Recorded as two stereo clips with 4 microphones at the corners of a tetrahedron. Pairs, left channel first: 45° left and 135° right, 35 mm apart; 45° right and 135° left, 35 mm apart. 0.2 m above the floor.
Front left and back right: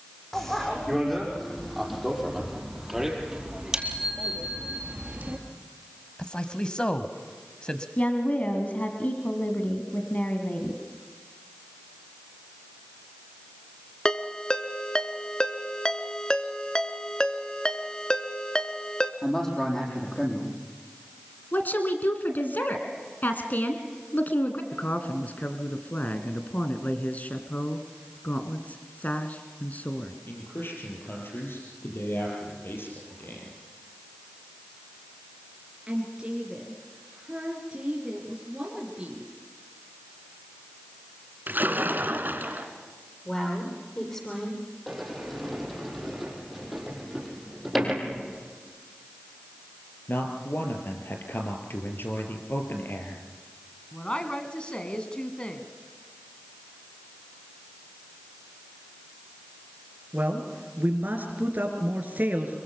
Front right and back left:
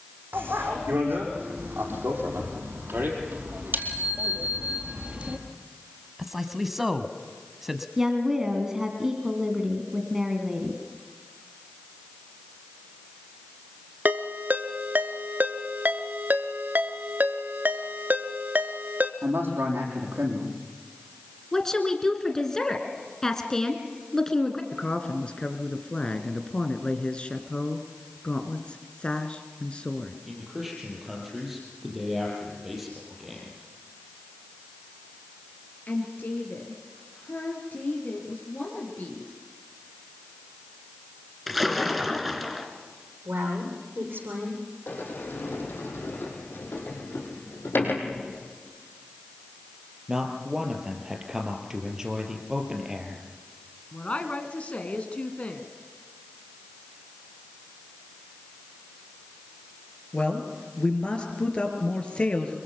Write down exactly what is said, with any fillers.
You want to do it? I'll go for it, man. Ready? Precisely so. Since young widows have equal liberty with married ladies. I must run after the criminal. What shall we do for dessert? Asked Anne, looking regretful. The coffin was covered with a flag, and upon it lay his chapeau, gauntlets, sash, and sword. In Christian countries, the day after the baseball game. And David, her David, was one of these. Well, he explained. Not one of them had come up to enjoy the open air. What I write to say is two things. Well, we must put up more sails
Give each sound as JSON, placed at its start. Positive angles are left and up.
{"t": 0.3, "sound": "a bicycle bell", "azimuth_deg": 120, "distance_m": 7.5}
{"t": 6.2, "sound": "a man speaking", "azimuth_deg": 55, "distance_m": 1.2}
{"t": 8.0, "sound": "a woman speaking", "azimuth_deg": 60, "distance_m": 2.0}
{"t": 14.1, "sound": "a ringtone", "azimuth_deg": 110, "distance_m": 1.2}
{"t": 19.2, "sound": "a man speaking", "azimuth_deg": 120, "distance_m": 7.5}
{"t": 21.5, "sound": "a woman speaking", "azimuth_deg": 25, "distance_m": 1.9}
{"t": 24.7, "sound": "a woman speaking", "azimuth_deg": 10, "distance_m": 2.5}
{"t": 30.3, "sound": "a man speaking", "azimuth_deg": 45, "distance_m": 5.0}
{"t": 35.9, "sound": "a woman speaking", "azimuth_deg": -70, "distance_m": 4.0}
{"t": 41.5, "sound": "a splash", "azimuth_deg": -135, "distance_m": 2.5}
{"t": 43.2, "sound": "a woman speaking", "azimuth_deg": 120, "distance_m": 8.5}
{"t": 44.9, "sound": "a sliding door", "azimuth_deg": -45, "distance_m": 4.5}
{"t": 50.1, "sound": "a man speaking", "azimuth_deg": 55, "distance_m": 4.0}
{"t": 53.9, "sound": "a woman speaking", "azimuth_deg": -10, "distance_m": 2.5}
{"t": 60.1, "sound": "a man speaking", "azimuth_deg": -105, "distance_m": 4.0}